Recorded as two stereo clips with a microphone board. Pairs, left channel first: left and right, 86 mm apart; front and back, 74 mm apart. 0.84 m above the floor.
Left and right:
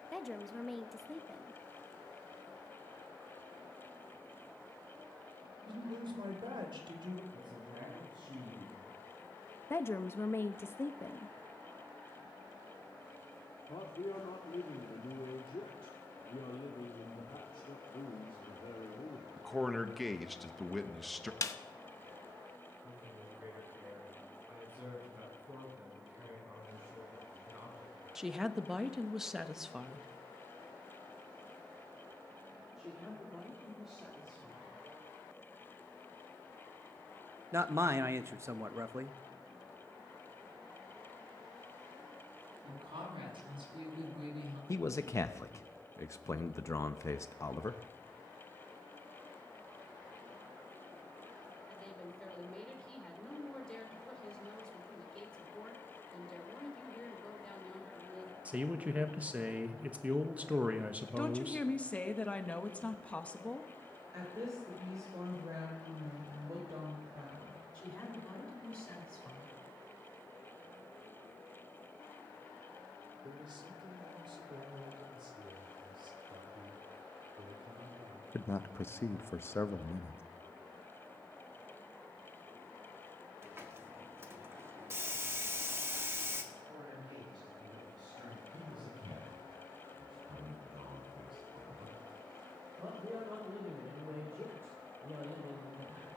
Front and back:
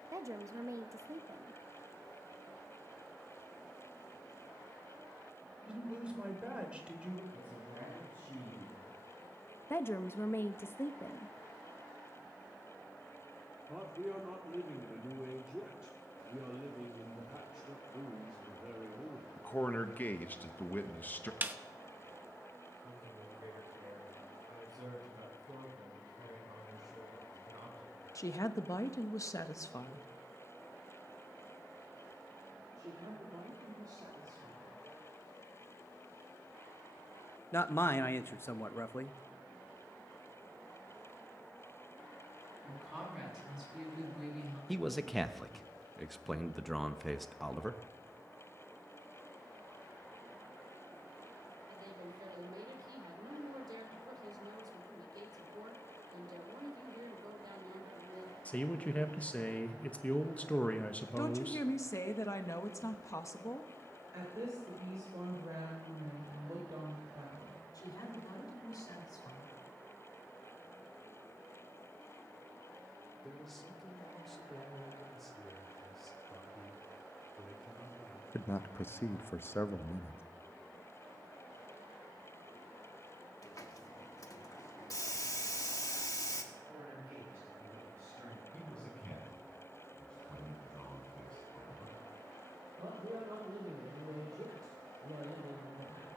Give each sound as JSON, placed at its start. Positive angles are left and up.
{"t": 0.1, "sound": "a woman speaking", "azimuth_deg": 180, "distance_m": 0.8}
{"t": 5.7, "sound": "a woman speaking", "azimuth_deg": -105, "distance_m": 2.5}
{"t": 7.3, "sound": "a man speaking", "azimuth_deg": -120, "distance_m": 7.5}
{"t": 9.7, "sound": "a woman speaking", "azimuth_deg": 40, "distance_m": 0.8}
{"t": 13.7, "sound": "a man speaking", "azimuth_deg": 105, "distance_m": 1.6}
{"t": 19.4, "sound": "a man speaking", "azimuth_deg": 0, "distance_m": 0.9}
{"t": 21.4, "sound": "a snare drum", "azimuth_deg": 125, "distance_m": 0.8}
{"t": 22.8, "sound": "a man speaking", "azimuth_deg": -155, "distance_m": 6.0}
{"t": 28.1, "sound": "a woman speaking", "azimuth_deg": -10, "distance_m": 0.8}
{"t": 32.8, "sound": "a woman speaking", "azimuth_deg": -175, "distance_m": 2.0}
{"t": 37.5, "sound": "a man speaking", "azimuth_deg": -45, "distance_m": 0.6}
{"t": 42.6, "sound": "a woman speaking", "azimuth_deg": -100, "distance_m": 7.5}
{"t": 44.7, "sound": "a man speaking", "azimuth_deg": 90, "distance_m": 0.6}
{"t": 51.7, "sound": "a woman speaking", "azimuth_deg": 170, "distance_m": 3.0}
{"t": 58.5, "sound": "a man speaking", "azimuth_deg": -40, "distance_m": 1.0}
{"t": 61.2, "sound": "a woman speaking", "azimuth_deg": 20, "distance_m": 1.0}
{"t": 64.1, "sound": "a woman speaking", "azimuth_deg": -135, "distance_m": 3.0}
{"t": 67.7, "sound": "a woman speaking", "azimuth_deg": 20, "distance_m": 3.5}
{"t": 73.2, "sound": "a man speaking", "azimuth_deg": -85, "distance_m": 2.5}
{"t": 78.3, "sound": "a man speaking", "azimuth_deg": 40, "distance_m": 0.6}
{"t": 83.4, "sound": "a hiss", "azimuth_deg": -30, "distance_m": 1.5}
{"t": 86.5, "sound": "a man speaking", "azimuth_deg": -125, "distance_m": 8.5}
{"t": 88.5, "sound": "a man speaking", "azimuth_deg": -80, "distance_m": 5.5}
{"t": 92.8, "sound": "a man speaking", "azimuth_deg": -150, "distance_m": 3.0}